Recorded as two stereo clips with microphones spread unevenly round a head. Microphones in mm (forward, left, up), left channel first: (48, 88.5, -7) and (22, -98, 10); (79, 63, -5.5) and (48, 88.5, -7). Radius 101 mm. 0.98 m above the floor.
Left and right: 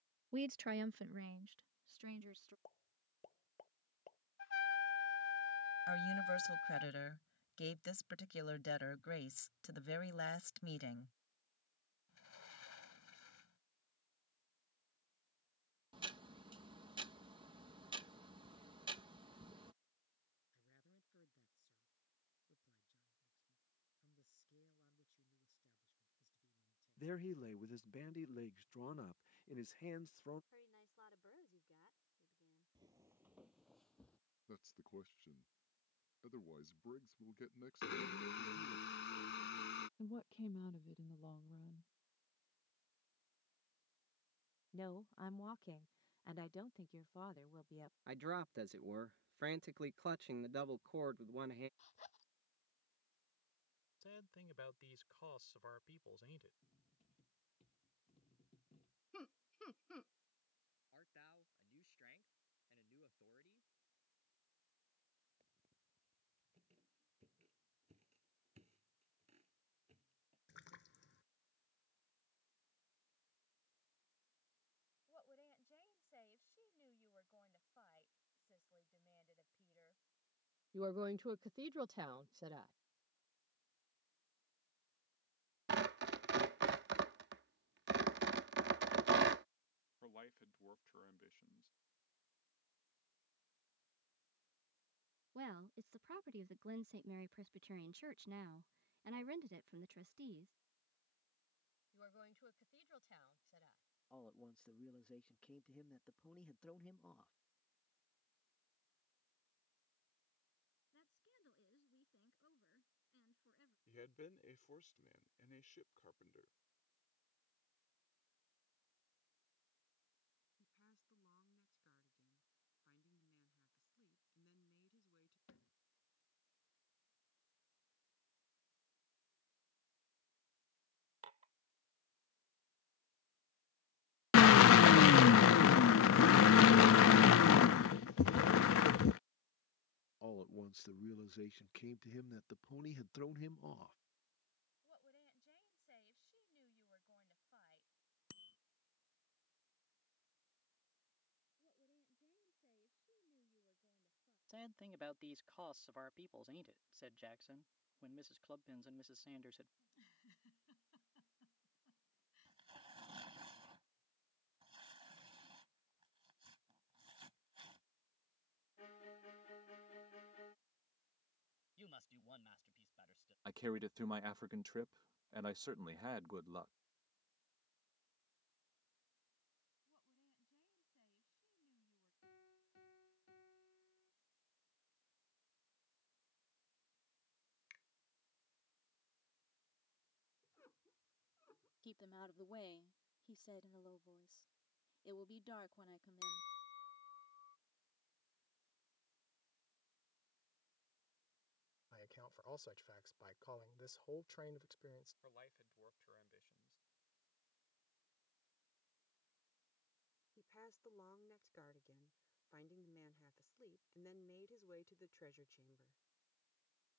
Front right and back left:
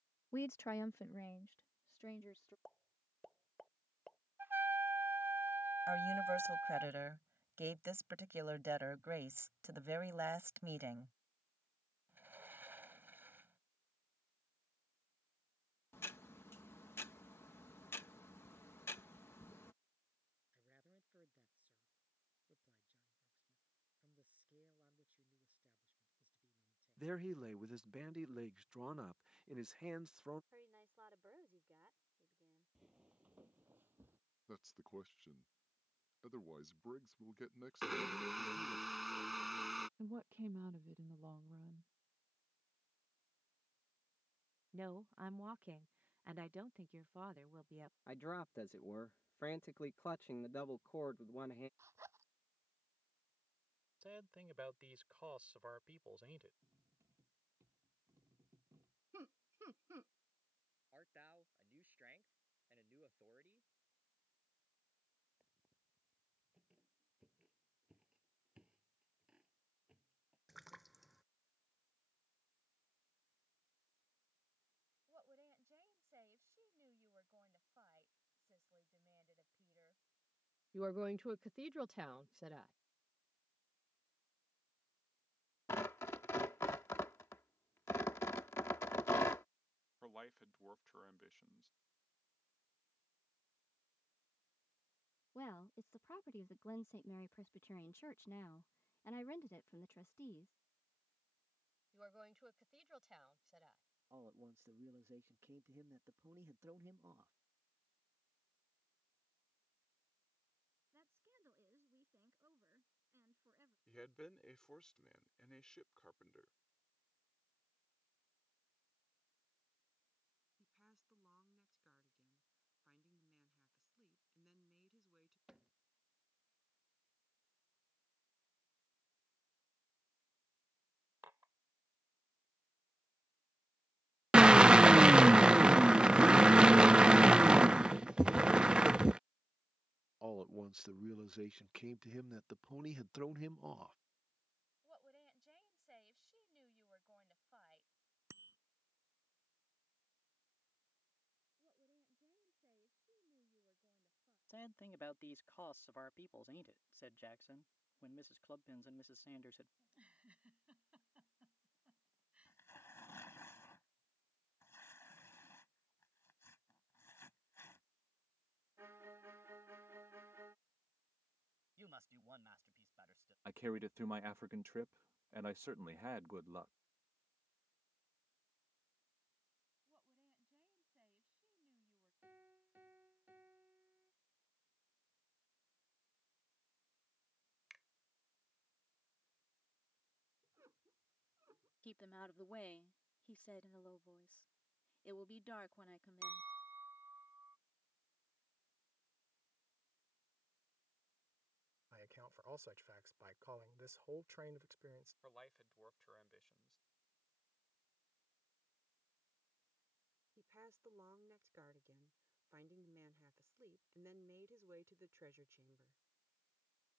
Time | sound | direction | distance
0.3 | a woman speaking | 35° right | ?
2.6 | a pop | 30° left | ?
4.4 | a trumpet | 115° left | ?
5.9 | a woman speaking | 120° left | ?
12.1 | a sliding door | 105° left | ?
15.9 | ticking | 35° right | ?
20.5 | a man speaking | 85° left | ?
27.0 | a man speaking | 75° left | ?
30.5 | a woman speaking | 100° left | ?
32.8 | footsteps | 145° right | ?
34.5 | a man speaking | 55° left | ?
37.8 | a blender | 50° left | ?
40.0 | a woman speaking | 140° left | ?
44.7 | a woman speaking | 135° left | ?
48.1 | a man speaking | 75° right | ?
51.8 | a zipper | 145° left | ?
54.0 | a man speaking | 80° left | ?
56.6 | cutlery clinking | 145° left | ?
59.1 | laughter | 170° left | ?
60.9 | a man speaking | 95° left | ?
65.4 | a squeak | 145° right | ?
70.5 | a splash | 55° left | ?
75.1 | a woman speaking | 160° left | ?
80.7 | a woman speaking | 155° right | ?
85.7 | tearing paper | 70° right | ?
90.0 | a man speaking | 50° left | ?
95.3 | a woman speaking | 65° right | ?
101.9 | a woman speaking | 60° left | ?
104.1 | a man speaking | 165° left | ?
110.9 | a woman speaking | 125° left | ?
113.9 | a man speaking | 35° left | ?
120.6 | a woman speaking | 55° left | ?
125.5 | a thud | 65° left | ?
131.2 | dishes clattering | 155° right | ?
134.3 | a drill | 70° left | ?
140.2 | a man speaking | 65° left | ?
144.8 | a woman speaking | 55° left | ?
148.3 | a bicycle bell | 150° left | ?
151.6 | a woman speaking | 140° left | ?
154.5 | a man speaking | 15° right | ?
159.8 | a giggle | 80° left | ?
162.4 | tearing paper | 40° right | ?
168.8 | a violin | 140° left | ?
171.8 | a man speaking | 145° left | ?
173.4 | a man speaking | 170° right | ?
179.9 | a woman speaking | 85° left | ?
182.2 | a piano | 95° left | ?
187.7 | a finger snap | 55° left | ?
190.4 | a squeak | 160° left | ?
191.8 | a woman speaking | 15° left | ?
196.2 | a clink | 120° left | ?
201.9 | a man speaking | 155° left | ?
205.2 | a man speaking | 40° left | ?
210.4 | a woman speaking | 160° left | ?